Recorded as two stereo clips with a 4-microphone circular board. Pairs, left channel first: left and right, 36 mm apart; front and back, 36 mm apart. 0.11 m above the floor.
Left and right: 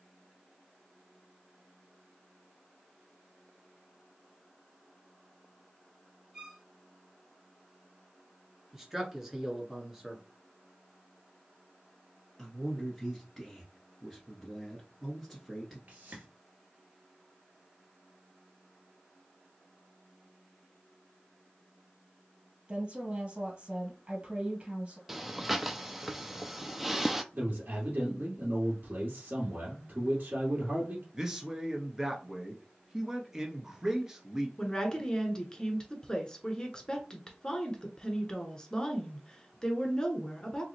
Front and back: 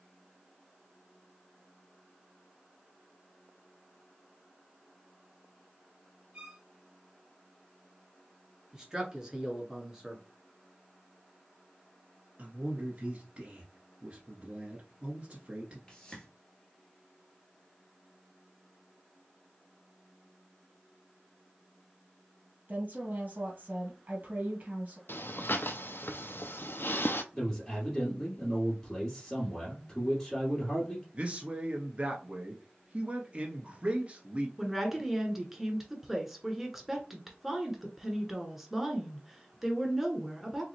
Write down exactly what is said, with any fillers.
He struck his heel upon the surface. I wonder if he's dead, whispered the lad, almost afraid to... Then Sir Lancelot said, I pray you counsel. There was evidently an old place somewhere, to which I would hardly... This way and that way, he went in great leaps. When Raggedy Andy came to the place where he expected to find the penny dolls lying, they were nowhere about.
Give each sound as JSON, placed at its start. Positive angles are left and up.
{"t": 6.3, "sound": "a violin", "azimuth_deg": -150, "distance_m": 2.5}
{"t": 8.7, "sound": "a man speaking", "azimuth_deg": -155, "distance_m": 1.6}
{"t": 12.4, "sound": "a man speaking", "azimuth_deg": 180, "distance_m": 1.3}
{"t": 15.9, "sound": "a whoosh", "azimuth_deg": -65, "distance_m": 2.0}
{"t": 22.7, "sound": "a woman speaking", "azimuth_deg": -150, "distance_m": 2.5}
{"t": 25.1, "sound": "breathing", "azimuth_deg": -5, "distance_m": 0.5}
{"t": 27.3, "sound": "a man speaking", "azimuth_deg": -70, "distance_m": 2.0}
{"t": 31.1, "sound": "a man speaking", "azimuth_deg": -165, "distance_m": 1.2}
{"t": 34.6, "sound": "a woman speaking", "azimuth_deg": 105, "distance_m": 1.1}